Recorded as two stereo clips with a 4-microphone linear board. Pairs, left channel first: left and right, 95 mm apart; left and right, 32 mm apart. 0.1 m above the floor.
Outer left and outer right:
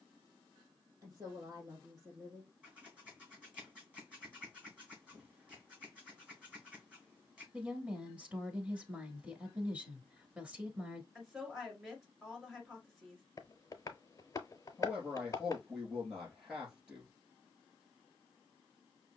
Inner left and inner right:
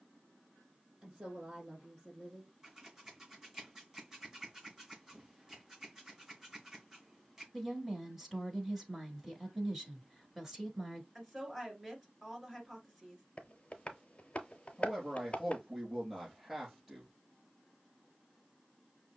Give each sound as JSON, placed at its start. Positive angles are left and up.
{"t": 1.0, "sound": "a woman speaking", "side_deg": -30, "distance_m": 3.0}
{"t": 2.6, "sound": "scissors", "side_deg": -15, "distance_m": 3.0}
{"t": 7.5, "sound": "a woman speaking", "side_deg": -15, "distance_m": 1.1}
{"t": 11.2, "sound": "a woman speaking", "side_deg": -5, "distance_m": 1.5}
{"t": 13.4, "sound": "tapping", "side_deg": 40, "distance_m": 0.7}
{"t": 14.8, "sound": "a man speaking", "side_deg": -10, "distance_m": 3.5}